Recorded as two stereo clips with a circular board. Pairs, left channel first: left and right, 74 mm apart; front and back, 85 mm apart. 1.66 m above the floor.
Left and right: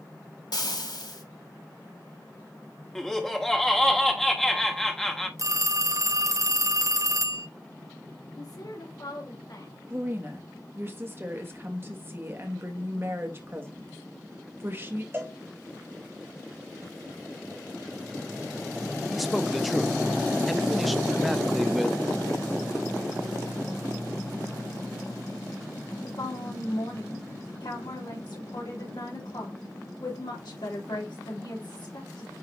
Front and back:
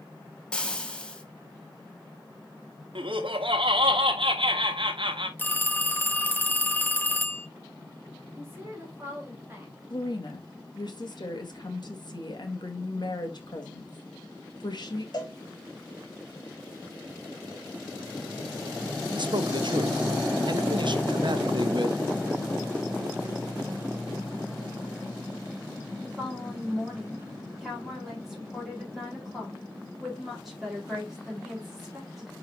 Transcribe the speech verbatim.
Consider the following fact. Lorena, your sister is come to see and bring you marriage presents, for she... He spoke the truth, and finished dramatically with... The following morning, Count Marlanx reported at nine o'clock, with much better grace than he had suspected.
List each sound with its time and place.
0.5 s frying: 80° left, 1.5 m
3.0 s laughter: 170° left, 1.1 m
5.4 s a phone ringing: 60° right, 0.9 m
8.4 s a woman speaking: 120° left, 3.5 m
9.9 s a woman speaking: 30° right, 2.5 m
15.1 s a cowbell: 30° right, 3 m
19.1 s a man speaking: straight behind, 0.9 m
26.0 s a woman speaking: 95° left, 3.5 m